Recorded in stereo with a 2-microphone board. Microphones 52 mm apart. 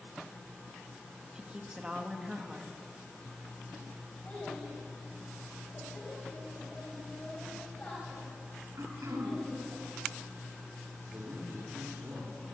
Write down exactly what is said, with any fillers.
She keeps it all in her heart.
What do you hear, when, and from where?
1.3 s a woman speaking: 15° right (ahead or behind), 1.9 m
4.2 s a child speaking: 25° left (ahead or behind), 4.5 m
8.8 s throat clearing: 75° right (ahead or behind), 3 m
11.0 s a man speaking: 70° right (ahead or behind), 4 m